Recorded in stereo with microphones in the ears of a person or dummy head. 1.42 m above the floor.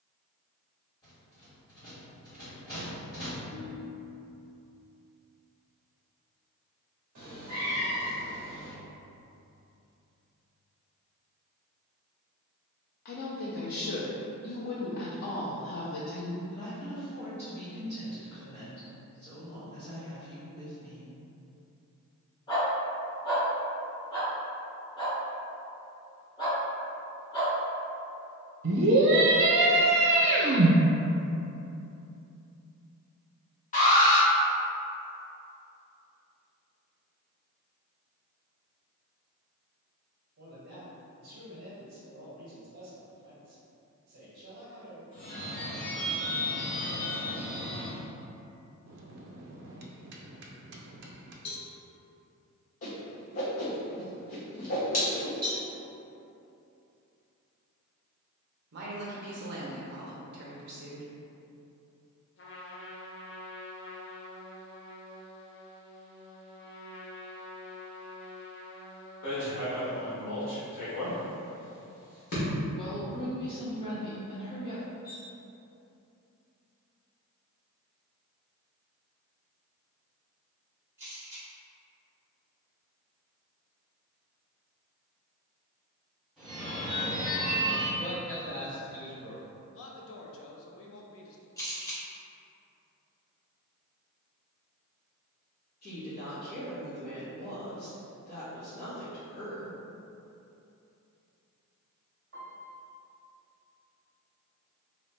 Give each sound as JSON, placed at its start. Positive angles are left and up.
{"t": 1.0, "sound": "a rattle", "side_deg": 20, "distance_m": 1.9}
{"t": 3.5, "sound": "a ringtone", "side_deg": 20, "distance_m": 1.8}
{"t": 7.2, "sound": "a cat meowing", "side_deg": -55, "distance_m": 1.5}
{"t": 13.1, "sound": "a woman speaking", "side_deg": 55, "distance_m": 0.5}
{"t": 16.5, "sound": "a woman speaking", "side_deg": 5, "distance_m": 1.2}
{"t": 22.5, "sound": "a dog barking", "side_deg": 25, "distance_m": 1.8}
{"t": 28.6, "sound": "a scream", "side_deg": -60, "distance_m": 0.6}
{"t": 33.7, "sound": "an alarm", "side_deg": 45, "distance_m": 1.4}
{"t": 40.4, "sound": "a man speaking", "side_deg": -60, "distance_m": 1.3}
{"t": 45.1, "sound": "a phone ringing", "side_deg": 45, "distance_m": 0.7}
{"t": 48.9, "sound": "a bell", "side_deg": -75, "distance_m": 0.5}
{"t": 51.5, "sound": "a cowbell", "side_deg": 65, "distance_m": 0.9}
{"t": 52.8, "sound": "a whoosh", "side_deg": 45, "distance_m": 0.7}
{"t": 55.4, "sound": "a cowbell", "side_deg": -20, "distance_m": 0.8}
{"t": 58.7, "sound": "a woman speaking", "side_deg": -60, "distance_m": 0.8}
{"t": 62.4, "sound": "a trumpet", "side_deg": 55, "distance_m": 0.6}
{"t": 69.2, "sound": "hammering", "side_deg": 60, "distance_m": 1.6}
{"t": 72.8, "sound": "a woman speaking", "side_deg": 30, "distance_m": 0.8}
{"t": 75.0, "sound": "cutlery clinking", "side_deg": 30, "distance_m": 1.2}
{"t": 81.0, "sound": "a camera shutter", "side_deg": -15, "distance_m": 1.4}
{"t": 86.4, "sound": "a phone ringing", "side_deg": 0, "distance_m": 1.5}
{"t": 88.0, "sound": "a man speaking", "side_deg": 40, "distance_m": 0.8}
{"t": 89.7, "sound": "a man speaking", "side_deg": 75, "distance_m": 0.6}
{"t": 91.6, "sound": "a camera shutter", "side_deg": 15, "distance_m": 0.7}
{"t": 95.8, "sound": "a woman speaking", "side_deg": 55, "distance_m": 1.4}
{"t": 102.3, "sound": "a piano", "side_deg": -55, "distance_m": 1.2}